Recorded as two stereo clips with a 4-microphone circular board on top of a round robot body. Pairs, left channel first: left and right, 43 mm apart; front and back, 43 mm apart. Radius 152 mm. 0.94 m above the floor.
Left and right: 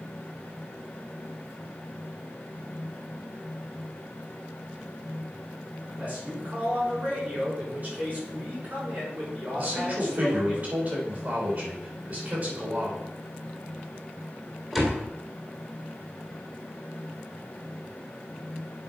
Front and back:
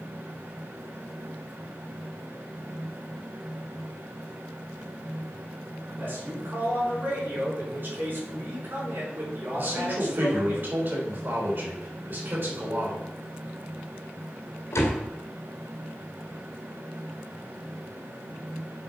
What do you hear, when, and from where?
5.9 s a man speaking: 145° right, 5 m
9.6 s a man speaking: 145° right, 3 m
14.7 s a door slam: 5° left, 2 m